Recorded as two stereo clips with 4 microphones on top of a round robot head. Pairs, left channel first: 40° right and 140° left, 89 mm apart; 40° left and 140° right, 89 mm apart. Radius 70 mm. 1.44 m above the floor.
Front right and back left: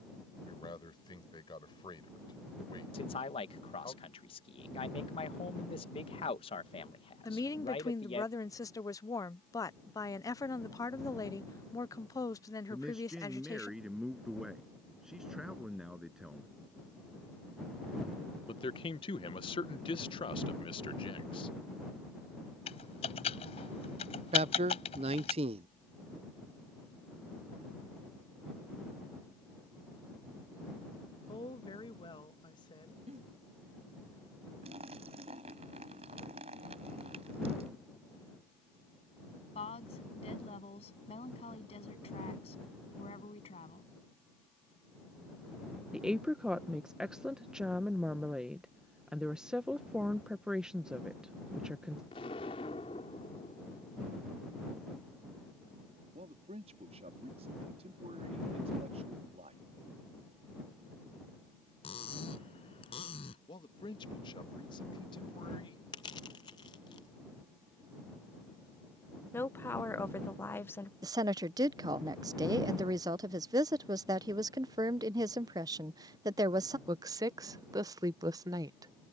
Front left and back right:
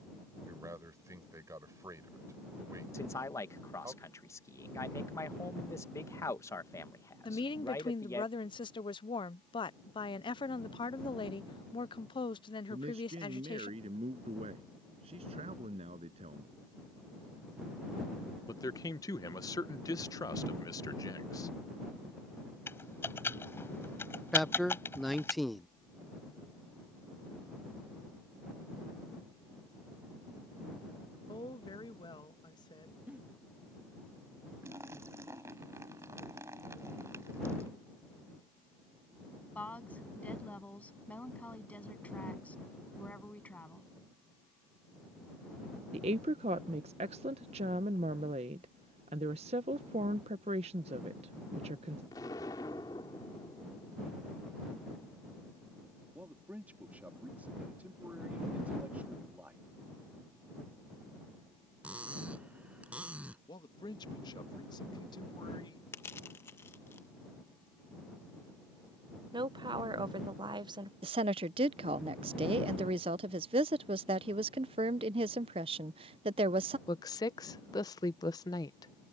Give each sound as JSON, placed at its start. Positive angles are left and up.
{"t": 0.5, "sound": "a man speaking", "azimuth_deg": -85}
{"t": 2.9, "sound": "a man speaking", "azimuth_deg": -20}
{"t": 7.2, "sound": "a woman speaking", "azimuth_deg": 10}
{"t": 12.7, "sound": "a man speaking", "azimuth_deg": -135}
{"t": 18.5, "sound": "a man speaking", "azimuth_deg": -10}
{"t": 22.7, "sound": "typing on a keyboard", "azimuth_deg": -25}
{"t": 24.3, "sound": "a man speaking", "azimuth_deg": 130}
{"t": 31.3, "sound": "a woman speaking", "azimuth_deg": 0}
{"t": 33.1, "sound": "a giggle", "azimuth_deg": 145}
{"t": 34.6, "sound": "a splash", "azimuth_deg": 155}
{"t": 39.5, "sound": "a woman speaking", "azimuth_deg": -35}
{"t": 45.9, "sound": "a woman speaking", "azimuth_deg": -135}
{"t": 52.1, "sound": "an explosion", "azimuth_deg": -10}
{"t": 56.1, "sound": "a man speaking", "azimuth_deg": 145}
{"t": 61.8, "sound": "cutlery clinking", "azimuth_deg": -65}
{"t": 63.5, "sound": "a man speaking", "azimuth_deg": -5}
{"t": 65.9, "sound": "crushing", "azimuth_deg": -15}
{"t": 69.3, "sound": "a woman speaking", "azimuth_deg": -105}
{"t": 71.0, "sound": "a woman speaking", "azimuth_deg": -170}
{"t": 76.9, "sound": "a woman speaking", "azimuth_deg": 90}